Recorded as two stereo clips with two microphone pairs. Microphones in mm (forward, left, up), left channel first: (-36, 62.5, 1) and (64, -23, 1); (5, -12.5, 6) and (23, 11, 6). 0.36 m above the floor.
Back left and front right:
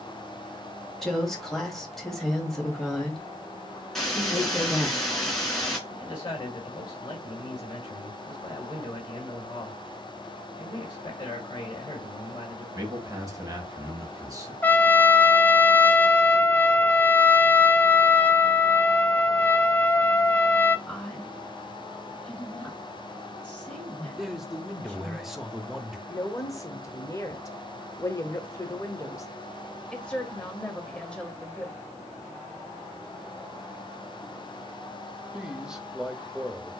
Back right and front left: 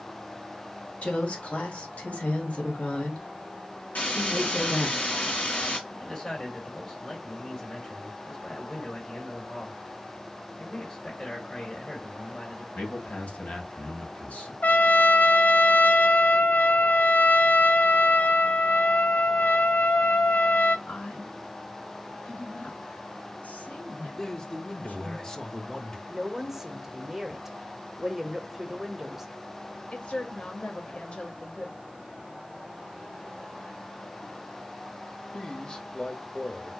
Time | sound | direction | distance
1.0 | a woman speaking | 135° right | 2 m
4.0 | a hiss | 135° right | 2.5 m
5.9 | a man speaking | 175° right | 2 m
12.7 | a man speaking | 100° right | 2 m
14.6 | a trumpet | 145° right | 0.5 m
20.9 | a woman speaking | 140° right | 3.5 m
24.2 | a man speaking | 125° right | 0.8 m
26.1 | a woman speaking | 115° left | 0.9 m
29.9 | a woman speaking | 140° right | 1.5 m
35.3 | a man speaking | 120° right | 0.9 m